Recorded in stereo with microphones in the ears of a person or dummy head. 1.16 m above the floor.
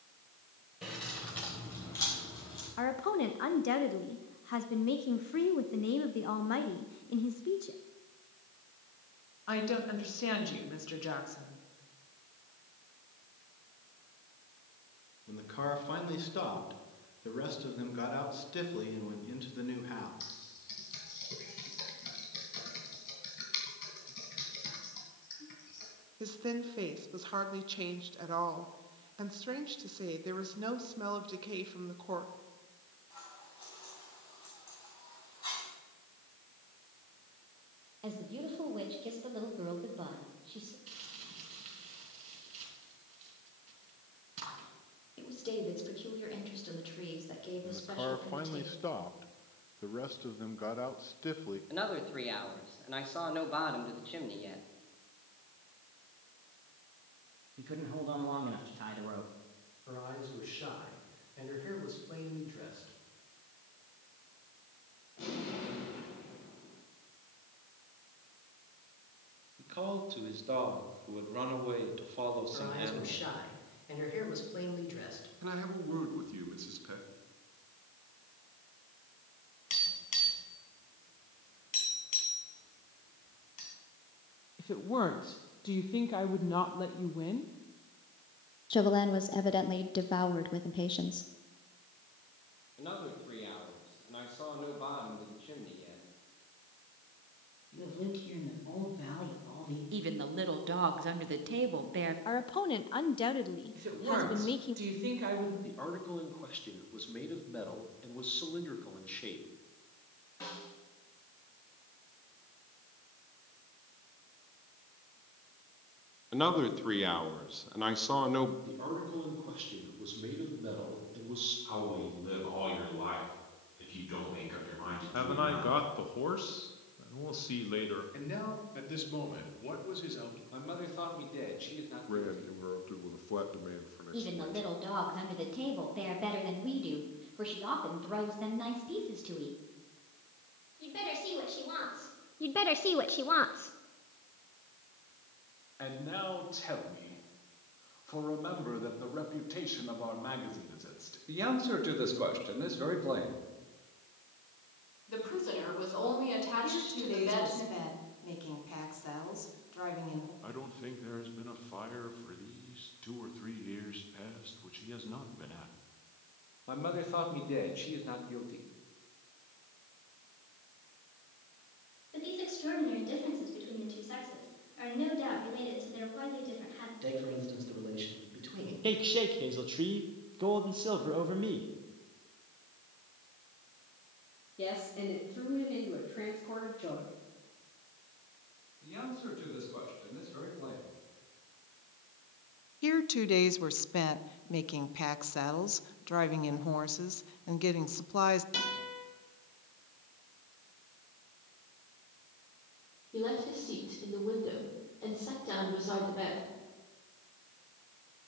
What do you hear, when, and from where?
0.8 s keys jangling: 5° right (ahead or behind), 3.5 m; by 2.7 s 20° left (ahead or behind), 4.5 m
2.8 s a woman speaking: 55° left (ahead or behind), 0.6 m
9.5 s a woman speaking: 70° left (ahead or behind), 1.9 m
15.3 s a man speaking: 50° left (ahead or behind), 2.0 m
20.2 s typing on a keyboard: 45° left (ahead or behind), 3 m
26.2 s a woman speaking: 25° right (ahead or behind), 0.8 m
33.1 s scissors: 25° left (ahead or behind), 4 m
38.0 s a woman speaking: 20° right (ahead or behind), 1.6 m
40.9 s crumpling: 40° right (ahead or behind), 3.5 m
45.2 s a woman speaking: 25° left (ahead or behind), 3.5 m
47.6 s a man speaking: 15° left (ahead or behind), 0.7 m
51.7 s a man speaking: 5° left (ahead or behind), 1.8 m
57.6 s a man speaking: 50° right (ahead or behind), 0.9 m
59.9 s a man speaking: 40° left (ahead or behind), 5 m
65.2 s an explosion: 55° left (ahead or behind), 5.5 m
69.6 s a man speaking: 40° right (ahead or behind), 1.7 m
72.5 s a man speaking: 60° left (ahead or behind), 3.5 m
75.4 s a man speaking: 75° right (ahead or behind), 1.6 m
79.7 s tapping: 45° left (ahead or behind), 2.5 m
84.6 s a woman speaking: 25° left (ahead or behind), 0.5 m
88.7 s a woman speaking: 25° left (ahead or behind), 0.6 m
92.8 s a man speaking: 30° left (ahead or behind), 1.7 m
97.7 s a man speaking: 45° left (ahead or behind), 1.8 m
99.9 s a woman speaking: 50° right (ahead or behind), 0.8 m
102.2 s a woman speaking: 30° left (ahead or behind), 0.6 m
103.8 s a woman speaking: 50° right (ahead or behind), 2 m
105.6 s a man speaking: 5° left (ahead or behind), 1.6 m
110.4 s a snare drum: 15° left (ahead or behind), 5 m
116.3 s a man speaking: centre (ahead or behind), 0.7 m
118.6 s a man speaking: 35° right (ahead or behind), 2.5 m
121.7 s a man speaking: 75° left (ahead or behind), 5 m
125.1 s a man speaking: 85° left, 0.9 m
128.1 s a man speaking: 45° left (ahead or behind), 2.5 m
130.5 s a man speaking: 40° left (ahead or behind), 3 m
132.1 s a man speaking: 85° left, 0.8 m
134.1 s a woman speaking: 5° right (ahead or behind), 1.5 m
140.8 s a woman speaking: 50° left (ahead or behind), 5.5 m
142.4 s a woman speaking: 10° left (ahead or behind), 0.6 m
145.8 s a man speaking: 15° left (ahead or behind), 2 m
151.3 s a man speaking: 20° right (ahead or behind), 1.9 m
155.1 s a woman speaking: 90° left, 4.5 m
156.6 s a woman speaking: 75° left (ahead or behind), 2.5 m
160.4 s a man speaking: 10° left (ahead or behind), 1.6 m
166.7 s a man speaking: 45° left (ahead or behind), 1.8 m
172.1 s a woman speaking: 60° left (ahead or behind), 7 m
177.0 s a man speaking: 55° right (ahead or behind), 3.5 m
178.8 s a man speaking: 20° right (ahead or behind), 0.8 m
184.6 s a woman speaking: 30° left (ahead or behind), 2 m
188.8 s a man speaking: 70° left (ahead or behind), 5.5 m
192.8 s a woman speaking: 70° left (ahead or behind), 0.6 m
198.5 s a guitar: 35° left (ahead or behind), 3.5 m
203.1 s a woman speaking: 15° left (ahead or behind), 3.5 m